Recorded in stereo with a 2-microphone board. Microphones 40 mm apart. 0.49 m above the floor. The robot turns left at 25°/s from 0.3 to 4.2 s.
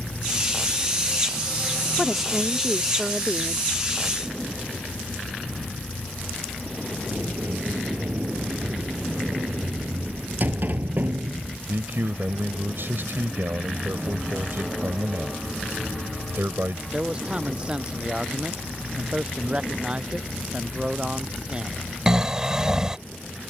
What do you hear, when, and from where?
2.0 s a woman speaking: 5° left (ahead or behind); by 3.7 s 10° right (ahead or behind)
7.1 s a sliding door: 50° right (ahead or behind)
11.7 s a man speaking: 65° right (ahead or behind)
16.9 s a man speaking: 25° right (ahead or behind)
22.1 s snoring: 20° right (ahead or behind)